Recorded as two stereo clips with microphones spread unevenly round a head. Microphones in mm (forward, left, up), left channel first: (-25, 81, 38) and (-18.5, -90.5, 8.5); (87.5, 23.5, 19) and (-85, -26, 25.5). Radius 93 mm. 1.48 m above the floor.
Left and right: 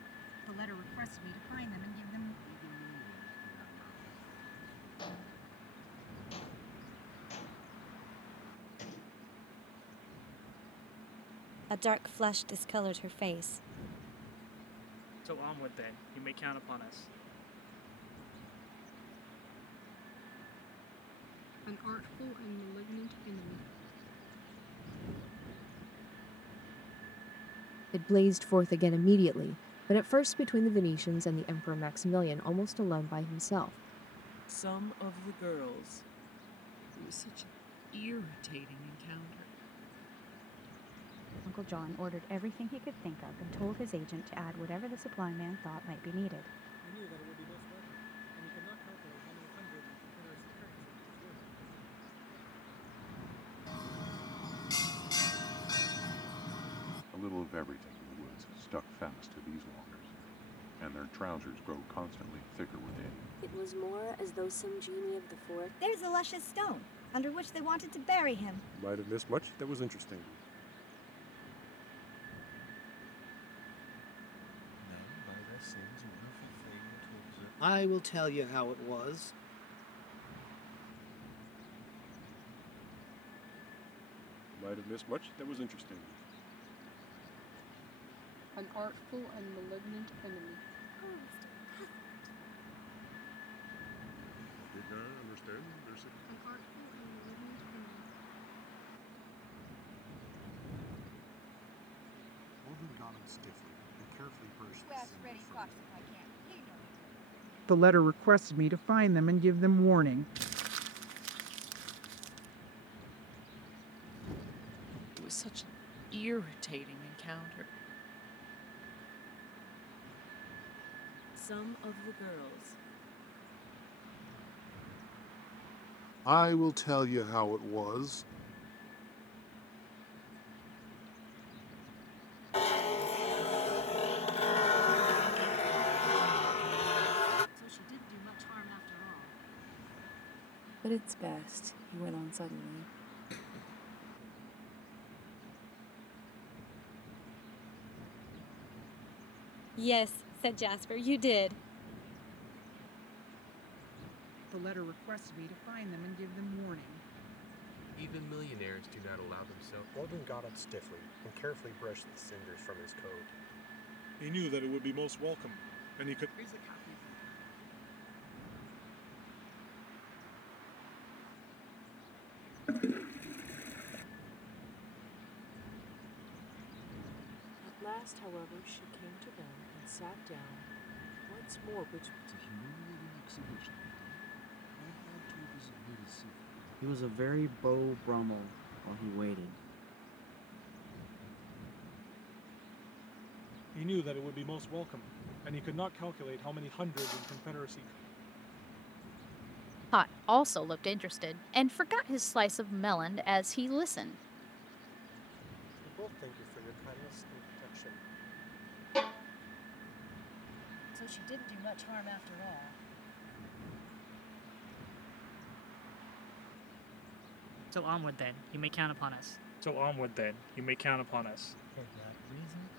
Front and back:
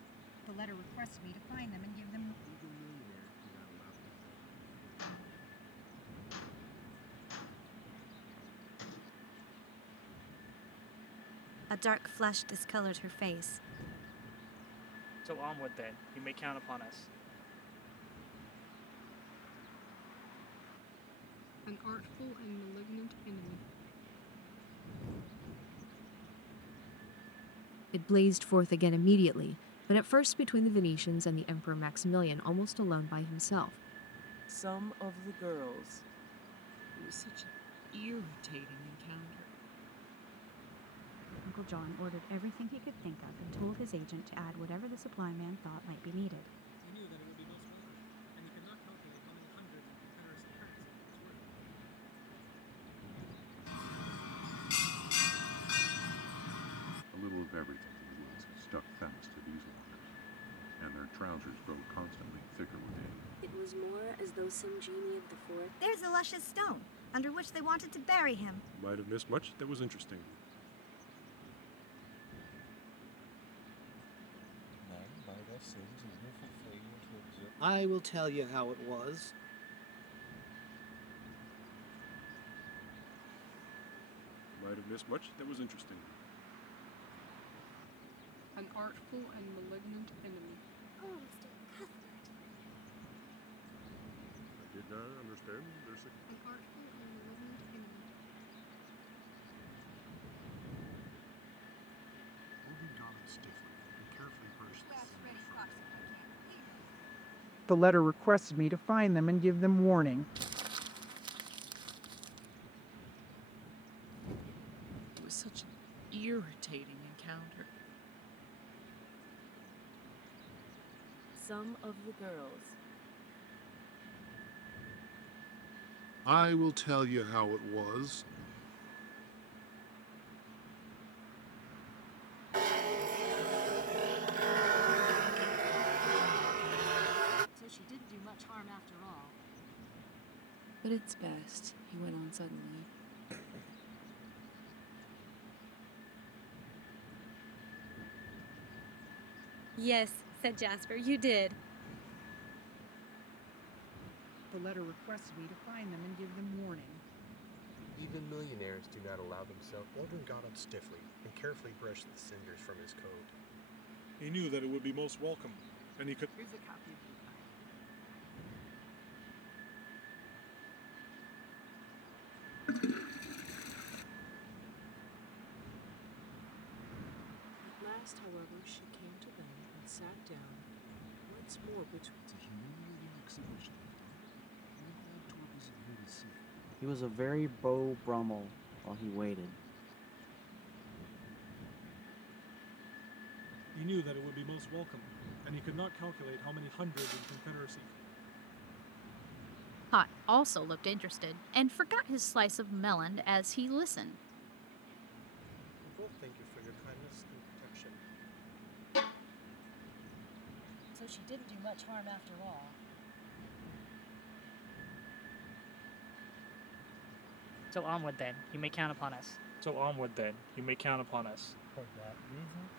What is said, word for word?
The letter requested me to find them and give them... A dark flush discolored her face. So onward then, you may count upon us. An artful and malignant enemy. It blazed forth again immediately, but at first between the Venetians and the Emperor Maximilian, almost alone by himself. Some of the girls. It was such an irritating encounter. Uncle John ordered everything he could think of and told his agent to add whatever the supply man thought might be needed. He knew that it would be most welcome, and he could not calculate how many hundreds and continuous it was. A little of everything in the woods stuck fast to these walkers, and their trousers grow constantly thicker with age. It was more as though some genie of the forest... There's a luscious stone, under which they wanted to bury him. Might have missed much that was interesting. I will tell you how it was. Might have missed much that was interesting. An artful and malignant enemy. Oh, Mister Cuthbert. Did not understand. There's a... An artful and malignant enemy. Holding Donald stiffly, he carefully burst the seam. The letter requested me to find them and give them warning. It was such an irritating encounter. Some of the girls. I will tell you how it was. But it's best, he went on suddenly. Yes, said Jasper, you did. The letter requested me to find them and give them warning. Even millionaires do not allow themselves. Morgan got up stiffly and carefully brushed the cinders from his coat. He knew that it would be most welcome, and he could... However, she came to them and sat down once more between... It's a humiliating exhibition, I had to visit Lady Sif. He was a very Beau Brummel while he waited. He knew that it would be most welcome, and he could not calculate how many hundreds in Confederacy. Hot also looked interested, and forgot his slice of melon as he listened. We both thank you for your kindness and protection. So she didn't do much harm after all. So onward then, you may count upon us. So onward then, you may count upon us. For that reason,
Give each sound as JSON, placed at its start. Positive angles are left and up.
{"t": 0.5, "sound": "a woman speaking", "azimuth_deg": 65}
{"t": 2.5, "sound": "a man speaking", "azimuth_deg": 95}
{"t": 5.0, "sound": "footsteps", "azimuth_deg": 30}
{"t": 11.7, "sound": "a woman speaking", "azimuth_deg": -145}
{"t": 15.2, "sound": "a man speaking", "azimuth_deg": 105}
{"t": 21.7, "sound": "a woman speaking", "azimuth_deg": 55}
{"t": 27.9, "sound": "a woman speaking", "azimuth_deg": 25}
{"t": 34.5, "sound": "a woman speaking", "azimuth_deg": 125}
{"t": 37.0, "sound": "a woman speaking", "azimuth_deg": 140}
{"t": 41.5, "sound": "a woman speaking", "azimuth_deg": -170}
{"t": 46.8, "sound": "a man speaking", "azimuth_deg": 15}
{"t": 53.7, "sound": "a bell", "azimuth_deg": 25}
{"t": 57.1, "sound": "a man speaking", "azimuth_deg": 180}
{"t": 63.4, "sound": "a woman speaking", "azimuth_deg": 160}
{"t": 65.8, "sound": "a woman speaking", "azimuth_deg": 35}
{"t": 68.8, "sound": "a man speaking", "azimuth_deg": -160}
{"t": 74.8, "sound": "a man speaking", "azimuth_deg": 75}
{"t": 77.6, "sound": "a man speaking", "azimuth_deg": 140}
{"t": 84.5, "sound": "a man speaking", "azimuth_deg": 5}
{"t": 88.6, "sound": "a woman speaking", "azimuth_deg": -155}
{"t": 91.0, "sound": "a woman speaking", "azimuth_deg": 105}
{"t": 94.5, "sound": "a man speaking", "azimuth_deg": 120}
{"t": 96.3, "sound": "a woman speaking", "azimuth_deg": 55}
{"t": 102.6, "sound": "a man speaking", "azimuth_deg": -160}
{"t": 104.7, "sound": "a woman speaking", "azimuth_deg": -170}
{"t": 107.7, "sound": "a woman speaking", "azimuth_deg": -75}
{"t": 110.3, "sound": "crumpling", "azimuth_deg": -100}
{"t": 115.2, "sound": "a woman speaking", "azimuth_deg": 180}
{"t": 121.4, "sound": "a woman speaking", "azimuth_deg": 115}
{"t": 126.2, "sound": "a man speaking", "azimuth_deg": 165}
{"t": 132.5, "sound": "a zipper", "azimuth_deg": 150}
{"t": 137.6, "sound": "a woman speaking", "azimuth_deg": 105}
{"t": 140.8, "sound": "a woman speaking", "azimuth_deg": -165}
{"t": 143.3, "sound": "a squeak", "azimuth_deg": 120}
{"t": 149.8, "sound": "a woman speaking", "azimuth_deg": 155}
{"t": 154.5, "sound": "a woman speaking", "azimuth_deg": -115}
{"t": 158.0, "sound": "a man speaking", "azimuth_deg": 85}
{"t": 159.9, "sound": "a man speaking", "azimuth_deg": 165}
{"t": 164.2, "sound": "a man speaking", "azimuth_deg": -125}
{"t": 166.4, "sound": "a man speaking", "azimuth_deg": 115}
{"t": 172.7, "sound": "a toilet flushing", "azimuth_deg": 15}
{"t": 177.6, "sound": "a woman speaking", "azimuth_deg": 170}
{"t": 182.2, "sound": "a man speaking", "azimuth_deg": 30}
{"t": 186.8, "sound": "a man speaking", "azimuth_deg": -80}
{"t": 193.8, "sound": "a man speaking", "azimuth_deg": 180}
{"t": 197.0, "sound": "a gunshot", "azimuth_deg": 160}
{"t": 199.9, "sound": "a woman speaking", "azimuth_deg": 180}
{"t": 205.8, "sound": "a man speaking", "azimuth_deg": 160}
{"t": 208.9, "sound": "a violin", "azimuth_deg": 5}
{"t": 210.9, "sound": "a woman speaking", "azimuth_deg": 135}
{"t": 217.7, "sound": "a man speaking", "azimuth_deg": -75}
{"t": 219.6, "sound": "a man speaking", "azimuth_deg": 135}
{"t": 221.8, "sound": "a man speaking", "azimuth_deg": 95}